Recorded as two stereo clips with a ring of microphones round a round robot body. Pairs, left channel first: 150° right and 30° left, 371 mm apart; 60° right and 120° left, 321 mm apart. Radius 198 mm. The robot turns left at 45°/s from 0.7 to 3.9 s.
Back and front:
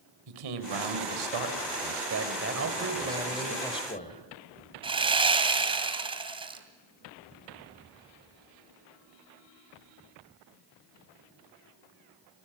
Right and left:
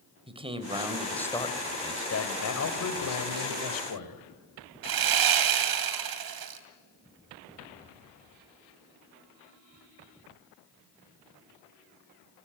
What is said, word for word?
He came round to the start instead of Alfred Manning, Esquire.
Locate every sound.
0.3 s a man speaking: 45° left, 3.5 m; by 3.5 s 80° right, 3.5 m
2.5 s a man speaking: 20° right, 3.5 m; by 4.2 s 80° right, 3.5 m
4.8 s sawing: 105° left, 2.5 m